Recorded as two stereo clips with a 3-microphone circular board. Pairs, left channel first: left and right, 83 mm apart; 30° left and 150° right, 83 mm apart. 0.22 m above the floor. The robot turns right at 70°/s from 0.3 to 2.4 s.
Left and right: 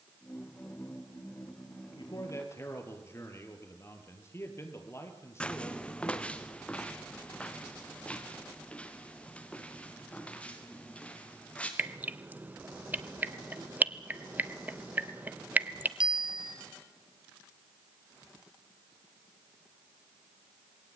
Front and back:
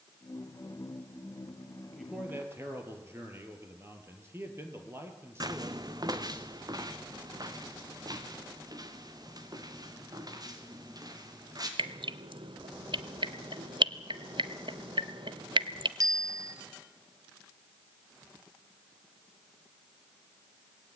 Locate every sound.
2.0 s a man speaking: 115° left, 4 m; by 6.4 s 150° left, 4 m
5.4 s footsteps: 170° left, 1.0 m; by 11.7 s 165° left, 4.5 m
11.8 s dripping: 160° right, 0.7 m
16.0 s a bicycle bell: 105° right, 3 m